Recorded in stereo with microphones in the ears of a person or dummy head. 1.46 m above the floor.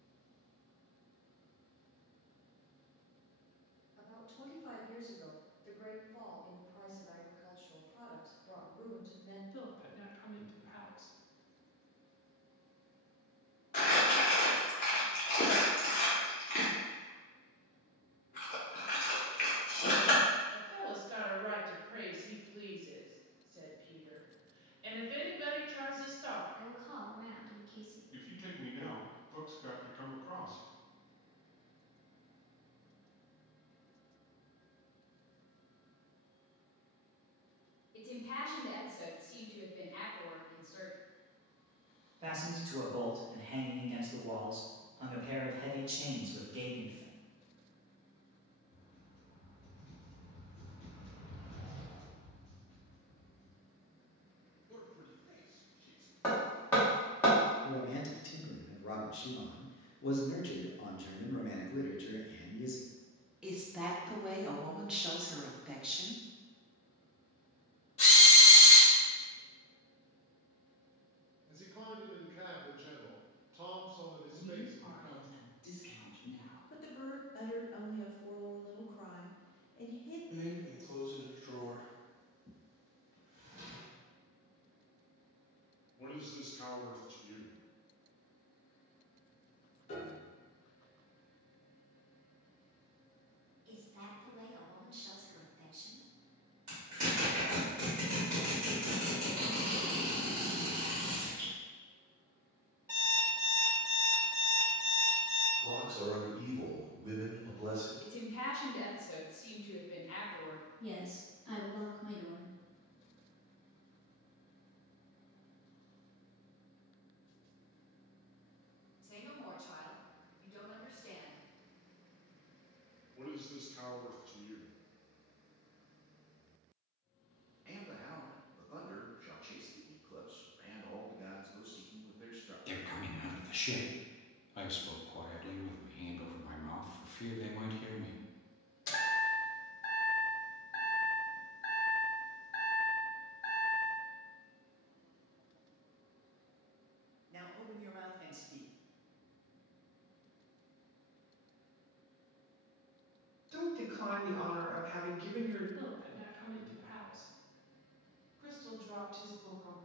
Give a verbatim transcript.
About twenty-five years ago, the great fall in the price of agricultural products brought ruin to many. Philip had not come into the house. "A fellow's got a right to praise he pleases," said Peter. "And if anybody tries to stop..." "I will call around in case he..." "If you take me now, Buck's got to come across." Its impassioned episode seemed to have been afterward inserted. Fastened to a bolt and hanging against the walls hung a pair of heavy chains with gaping fins. What a pretty face, she exclaimed. The romantic timberman of Robert Schumann was nurtured on German romantic literature and music. Is that the way a woman shows her affection? As he climbed into the cab with General, Tom saw that his you face had become... at a discount now. But the bird uttered only a forlorn little cry and hid... Maybe in the clothes in his drawer. What is this car worth to you? Is that the way a woman shows her affection? Clocks are of evil, women a blessing. Its impassioned episode seemed to have been afterward. Yes, I will lock my door. Say no more, child. You don't understand. What is this car worth to you? And the hound, the thunder, shall chase the eclipse, and all the gods go seeking with their stars. They're coming out of the ship. I spoke quietly with my hand over my mouth for fear they might hear me. Now open your mouth and speak. Don't decline the honor of having given your... Philip had not come into the house. Crystal dropped his book on the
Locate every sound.
4.0 s a woman speaking: 40° left (ahead or behind), 1.2 m
9.5 s a woman speaking: 70° left (ahead or behind), 0.6 m
13.7 s crumpling: 45° left (ahead or behind), 0.6 m
20.5 s a woman speaking: 30° right (ahead or behind), 1.2 m
26.5 s a woman speaking: 25° right (ahead or behind), 1.3 m
28.1 s a man speaking: 25° left (ahead or behind), 1.4 m
37.9 s a woman speaking: 60° left (ahead or behind), 0.7 m
42.2 s a man speaking: 35° right (ahead or behind), 1.0 m
48.7 s a rattle: 40° left (ahead or behind), 1.0 m
54.7 s a man speaking: 10° left (ahead or behind), 1.2 m
56.2 s hammering: 10° left (ahead or behind), 0.9 m
57.6 s a man speaking: 65° left (ahead or behind), 0.6 m
63.4 s a woman speaking: 5° right (ahead or behind), 0.6 m
68.0 s a drill: 35° left (ahead or behind), 1.0 m
71.5 s a man speaking: 10° right (ahead or behind), 0.5 m
74.2 s a woman speaking: 25° left (ahead or behind), 0.8 m
76.7 s a woman speaking: 55° left (ahead or behind), 0.6 m
80.3 s a drawer: 25° right (ahead or behind), 1.4 m
86.0 s a man speaking: 30° left (ahead or behind), 0.8 m
89.9 s a piano: 40° left (ahead or behind), 0.6 m
93.7 s a woman speaking: 35° right (ahead or behind), 1.3 m
96.7 s a zipper: 40° right (ahead or behind), 1.1 m
102.9 s an alarm clock: 15° right (ahead or behind), 1.1 m
105.6 s a man speaking: 40° right (ahead or behind), 1.2 m
108.0 s a woman speaking: 75° left (ahead or behind), 0.6 m
110.8 s a woman speaking: 5° left (ahead or behind), 1.2 m
119.0 s a woman speaking: 25° left (ahead or behind), 1.2 m
123.2 s a man speaking: centre (ahead or behind), 0.8 m
127.7 s a man speaking: 5° right (ahead or behind), 1.0 m
132.7 s a man speaking: 35° left (ahead or behind), 0.5 m
138.9 s a chime: 50° left (ahead or behind), 0.6 m
147.3 s a man speaking: 60° right (ahead or behind), 0.5 m
153.5 s a woman speaking: 60° right (ahead or behind), 1.0 m
155.8 s a woman speaking: 45° right (ahead or behind), 0.9 m
158.4 s a woman speaking: 45° right (ahead or behind), 1.2 m